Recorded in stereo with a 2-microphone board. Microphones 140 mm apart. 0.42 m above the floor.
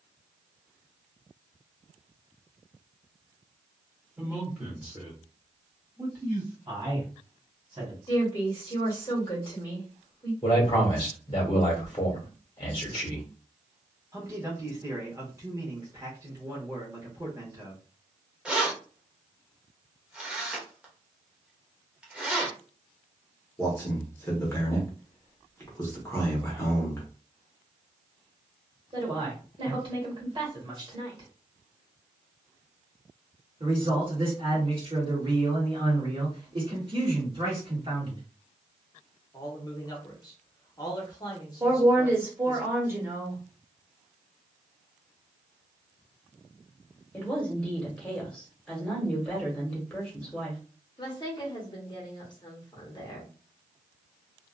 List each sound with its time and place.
4.2 s a man speaking: 10° right (ahead or behind), 1.6 m; by 6.6 s 15° right (ahead or behind), 1.8 m
6.7 s a man speaking: 30° right (ahead or behind), 1.3 m
8.1 s a woman speaking: 30° left (ahead or behind), 1.5 m
10.4 s a man speaking: 35° left (ahead or behind), 1.3 m
14.1 s a man speaking: 25° right (ahead or behind), 0.9 m
18.4 s keys jangling: 5° right (ahead or behind), 0.8 m
23.6 s a man speaking: 20° left (ahead or behind), 1.1 m
28.9 s a woman speaking: 35° right (ahead or behind), 1.6 m
33.6 s a man speaking: 35° right (ahead or behind), 1.7 m
39.3 s a man speaking: 30° left (ahead or behind), 0.9 m
41.6 s a woman speaking: 15° right (ahead or behind), 1.2 m
47.1 s a woman speaking: 10° left (ahead or behind), 1.3 m
51.0 s a woman speaking: 35° left (ahead or behind), 1.1 m